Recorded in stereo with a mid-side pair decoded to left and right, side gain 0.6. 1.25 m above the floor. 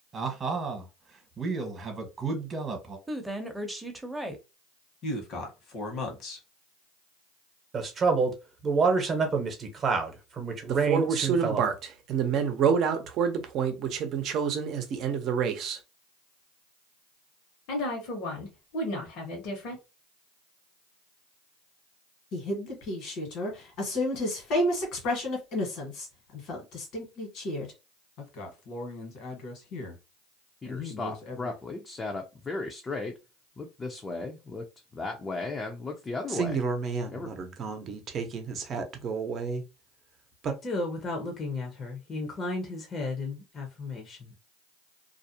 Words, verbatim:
Aha! We'll have a good gallop on. Who then urged you to write? You've got four months. Thus troubled, the water sent up a misty cloud, from which the rain four were soon embarked, and the men rowed out toward the point which had been chosen as the end of the race. And I, for one, would not have it different. He hid the pea shooter, assumed his famous expression of innocence, and felt distinctly cheered. I've got Florian's address here. Peter stopped abruptly, sat up very straight, looked this way, looked that way, and looked the other Singular way. Singular man, Ever... muttered Gandhi, taking his hat to go away. But still, without looking at her, he inclined his head in affirmation.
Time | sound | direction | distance
0.1 | a man speaking | 30° right | 1.1 m
3.1 | a woman speaking | 10° right | 0.8 m
5.0 | a man speaking | 60° left | 1.1 m
7.7 | a man speaking | 35° right | 0.9 m
10.7 | a man speaking | 60° right | 0.7 m
17.7 | a woman speaking | 70° left | 1.1 m
22.3 | a woman speaking | 70° left | 1.3 m
28.2 | a man speaking | 70° left | 1.3 m
30.6 | a man speaking | 25° left | 0.5 m
36.3 | a woman speaking | 45° right | 0.7 m
40.6 | a woman speaking | 35° left | 0.7 m